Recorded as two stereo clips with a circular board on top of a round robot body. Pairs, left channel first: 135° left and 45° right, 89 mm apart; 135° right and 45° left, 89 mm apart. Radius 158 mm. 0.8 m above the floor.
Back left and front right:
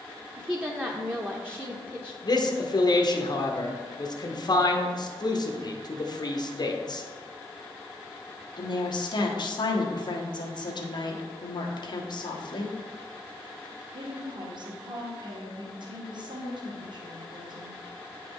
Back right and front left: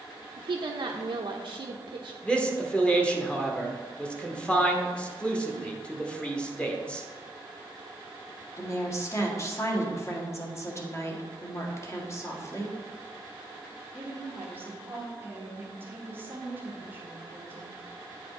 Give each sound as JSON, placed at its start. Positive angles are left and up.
{"t": 0.4, "sound": "a woman speaking", "azimuth_deg": 25, "distance_m": 0.8}
{"t": 2.2, "sound": "a man speaking", "azimuth_deg": 150, "distance_m": 1.4}
{"t": 8.6, "sound": "a woman speaking", "azimuth_deg": 170, "distance_m": 1.5}
{"t": 13.9, "sound": "a woman speaking", "azimuth_deg": -20, "distance_m": 1.7}